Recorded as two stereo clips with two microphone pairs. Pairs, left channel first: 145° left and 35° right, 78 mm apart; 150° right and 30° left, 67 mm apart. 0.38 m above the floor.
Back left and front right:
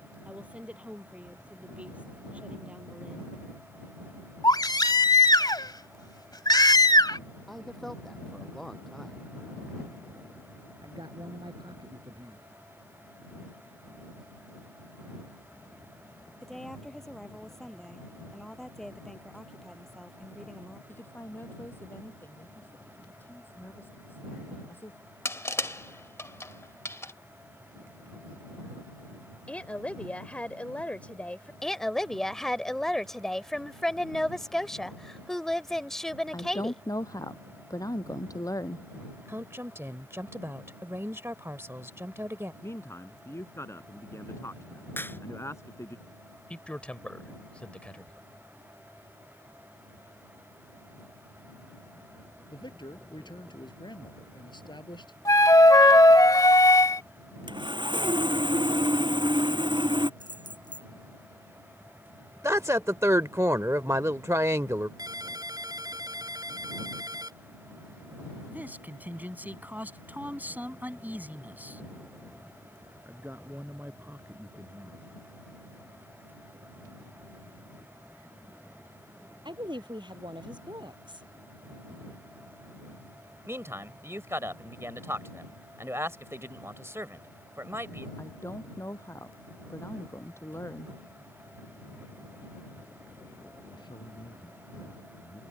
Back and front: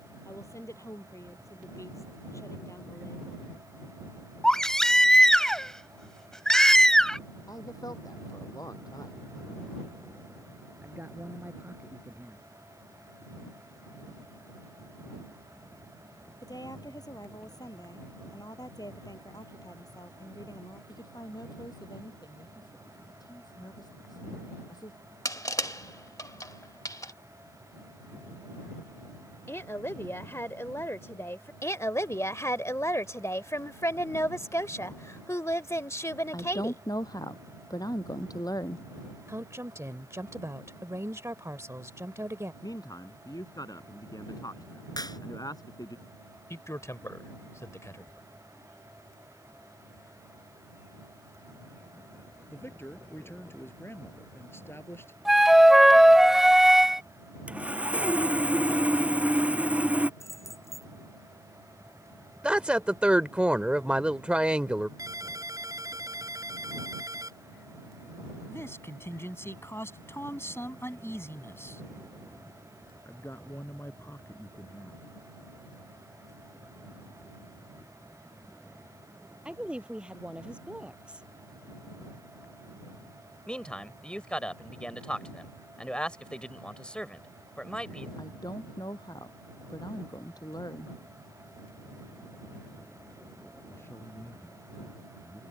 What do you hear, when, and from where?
0.2 s a woman speaking: 110° right
4.4 s a baby crying: 130° left
7.5 s a man speaking: 130° right
10.8 s a man speaking: 30° right
16.4 s a woman speaking: 130° right
20.9 s a woman speaking: 155° right
25.2 s crushing: 170° right
29.5 s a woman speaking: 155° right
31.6 s a woman speaking: 135° right
36.3 s a woman speaking: 175° right
39.3 s a woman speaking: 10° left
42.6 s a man speaking: 165° right
45.0 s a clap: 155° right
46.5 s a man speaking: 150° right
52.5 s a man speaking: 155° left
55.2 s a flute: 115° left
57.5 s sawing: 40° right
60.2 s keys jangling: 165° left
62.4 s a woman speaking: 30° right
65.0 s a ringtone: straight ahead
68.5 s a man speaking: 105° right
73.0 s a man speaking: 100° right
79.5 s a woman speaking: 45° right
83.5 s a man speaking: 80° right
88.2 s a woman speaking: 160° right
93.7 s a man speaking: 160° left